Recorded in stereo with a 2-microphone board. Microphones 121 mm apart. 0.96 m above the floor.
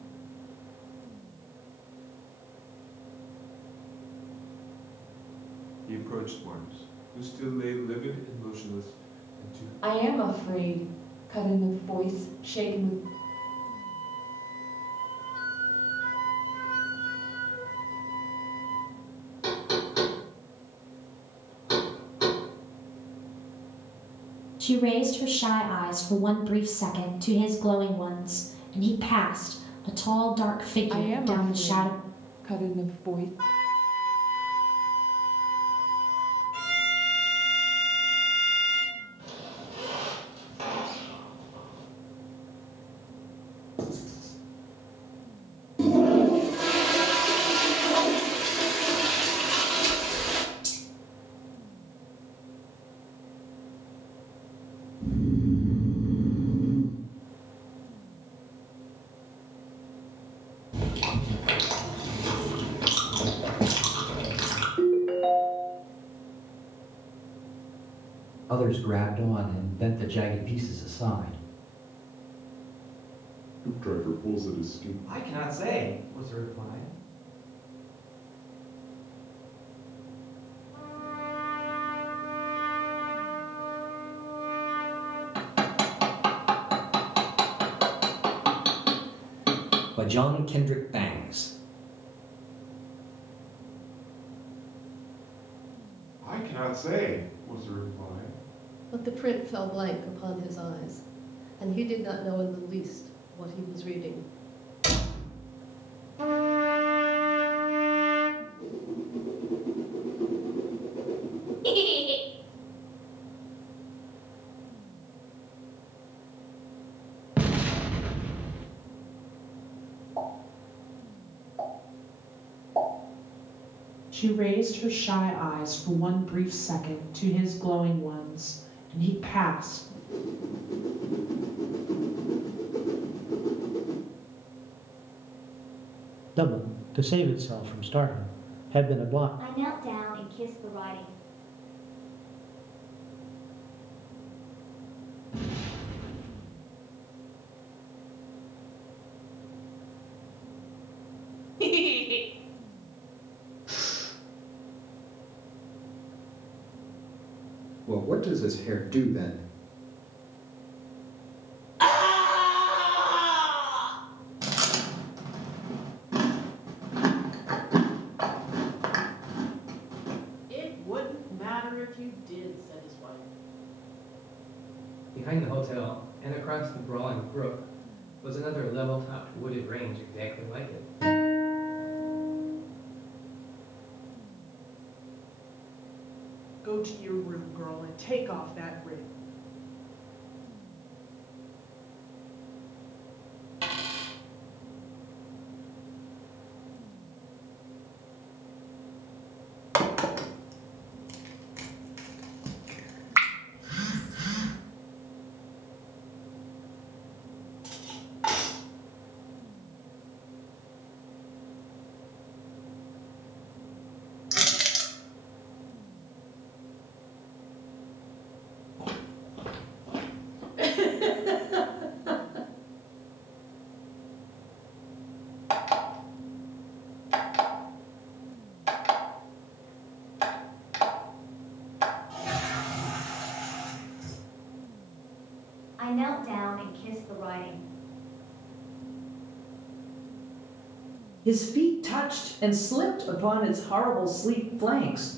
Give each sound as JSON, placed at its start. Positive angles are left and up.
{"t": 5.9, "sound": "a man speaking", "side_deg": -25, "distance_m": 0.8}
{"t": 9.8, "sound": "a woman speaking", "side_deg": 30, "distance_m": 1.7}
{"t": 13.1, "sound": "a flute", "side_deg": -65, "distance_m": 1.8}
{"t": 19.4, "sound": "knocking", "side_deg": 30, "distance_m": 2.0}
{"t": 24.6, "sound": "a woman speaking", "side_deg": 45, "distance_m": 1.1}
{"t": 30.9, "sound": "a woman speaking", "side_deg": 5, "distance_m": 0.5}
{"t": 33.4, "sound": "a flute", "side_deg": 25, "distance_m": 1.5}
{"t": 36.5, "sound": "a violin", "side_deg": 20, "distance_m": 3.0}
{"t": 39.2, "sound": "a squeak", "side_deg": -60, "distance_m": 1.3}
{"t": 43.8, "sound": "writing", "side_deg": -55, "distance_m": 1.2}
{"t": 45.8, "sound": "a toilet flushing", "side_deg": 0, "distance_m": 0.7}
{"t": 49.8, "sound": "a splash", "side_deg": 30, "distance_m": 2.5}
{"t": 55.0, "sound": "snoring", "side_deg": -5, "distance_m": 2.5}
{"t": 60.7, "sound": "chewing", "side_deg": -40, "distance_m": 1.0}
{"t": 64.8, "sound": "a ringtone", "side_deg": -5, "distance_m": 0.7}
{"t": 68.5, "sound": "a man speaking", "side_deg": -10, "distance_m": 2.5}
{"t": 73.6, "sound": "a man speaking", "side_deg": -10, "distance_m": 1.1}
{"t": 75.1, "sound": "a man speaking", "side_deg": -15, "distance_m": 2.5}
{"t": 80.7, "sound": "a trumpet", "side_deg": 40, "distance_m": 1.1}
{"t": 85.3, "sound": "hammering", "side_deg": -50, "distance_m": 1.1}
{"t": 90.0, "sound": "a man speaking", "side_deg": -55, "distance_m": 0.8}
{"t": 96.2, "sound": "a man speaking", "side_deg": -20, "distance_m": 1.7}
{"t": 98.9, "sound": "a woman speaking", "side_deg": -5, "distance_m": 1.1}
{"t": 104.8, "sound": "a door slam", "side_deg": -70, "distance_m": 1.5}
{"t": 106.2, "sound": "a trumpet", "side_deg": -75, "distance_m": 0.6}
{"t": 108.4, "sound": "a whoosh", "side_deg": 25, "distance_m": 2.5}
{"t": 111.6, "sound": "a giggle", "side_deg": 35, "distance_m": 1.2}
{"t": 117.4, "sound": "an explosion", "side_deg": -10, "distance_m": 0.5}
{"t": 120.2, "sound": "a pop", "side_deg": -20, "distance_m": 1.2}
{"t": 124.1, "sound": "a woman speaking", "side_deg": 15, "distance_m": 2.5}
{"t": 129.9, "sound": "a whoosh", "side_deg": 30, "distance_m": 0.6}
{"t": 136.4, "sound": "a man speaking", "side_deg": -55, "distance_m": 0.5}
{"t": 139.4, "sound": "a woman speaking", "side_deg": -50, "distance_m": 1.1}
{"t": 145.3, "sound": "an explosion", "side_deg": 25, "distance_m": 2.5}
{"t": 151.6, "sound": "a giggle", "side_deg": 30, "distance_m": 0.6}
{"t": 153.7, "sound": "breathing", "side_deg": -5, "distance_m": 3.0}
{"t": 157.9, "sound": "a man speaking", "side_deg": -25, "distance_m": 1.0}
{"t": 161.8, "sound": "a scream", "side_deg": 15, "distance_m": 0.9}
{"t": 164.4, "sound": "chewing", "side_deg": -30, "distance_m": 0.7}
{"t": 170.5, "sound": "a woman speaking", "side_deg": 10, "distance_m": 1.2}
{"t": 175.2, "sound": "a man speaking", "side_deg": 10, "distance_m": 1.8}
{"t": 181.0, "sound": "a guitar", "side_deg": 25, "distance_m": 2.5}
{"t": 186.6, "sound": "a woman speaking", "side_deg": 10, "distance_m": 0.8}
{"t": 193.6, "sound": "a dropped coin", "side_deg": -50, "distance_m": 1.0}
{"t": 199.8, "sound": "a crack", "side_deg": -20, "distance_m": 0.7}
{"t": 203.5, "sound": "a phone buzzing", "side_deg": -35, "distance_m": 1.1}
{"t": 207.6, "sound": "cutlery clinking", "side_deg": -5, "distance_m": 1.2}
{"t": 214.3, "sound": "crushing", "side_deg": -5, "distance_m": 0.8}
{"t": 218.8, "sound": "footsteps", "side_deg": -60, "distance_m": 1.7}
{"t": 220.6, "sound": "a giggle", "side_deg": -30, "distance_m": 1.2}
{"t": 225.5, "sound": "an alarm clock", "side_deg": -70, "distance_m": 1.0}
{"t": 232.1, "sound": "a toilet flushing", "side_deg": 5, "distance_m": 1.7}
{"t": 235.8, "sound": "a woman speaking", "side_deg": -5, "distance_m": 2.5}
{"t": 241.2, "sound": "a woman speaking", "side_deg": -40, "distance_m": 1.2}